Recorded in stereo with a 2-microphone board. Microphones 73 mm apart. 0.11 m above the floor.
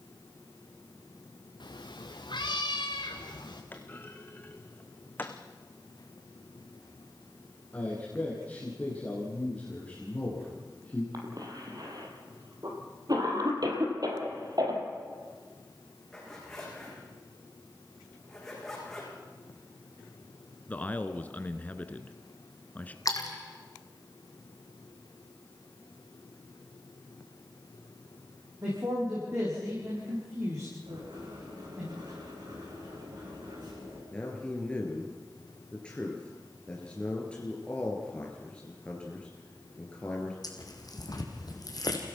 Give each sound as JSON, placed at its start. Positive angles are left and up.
{"t": 1.6, "sound": "a cat meowing", "side_deg": 85, "distance_m": 2.5}
{"t": 3.7, "sound": "a clunk", "side_deg": 25, "distance_m": 1.6}
{"t": 7.7, "sound": "a man speaking", "side_deg": 20, "distance_m": 5.0}
{"t": 11.1, "sound": "a cough", "side_deg": -55, "distance_m": 4.0}
{"t": 16.1, "sound": "a zipper", "side_deg": 5, "distance_m": 7.5}
{"t": 20.7, "sound": "a man speaking", "side_deg": 20, "distance_m": 1.2}
{"t": 23.1, "sound": "a splash", "side_deg": 50, "distance_m": 3.0}
{"t": 28.6, "sound": "a man speaking", "side_deg": -40, "distance_m": 7.0}
{"t": 30.9, "sound": "writing", "side_deg": -80, "distance_m": 8.5}
{"t": 34.1, "sound": "a man speaking", "side_deg": 15, "distance_m": 2.5}
{"t": 40.4, "sound": "tearing paper", "side_deg": 60, "distance_m": 3.5}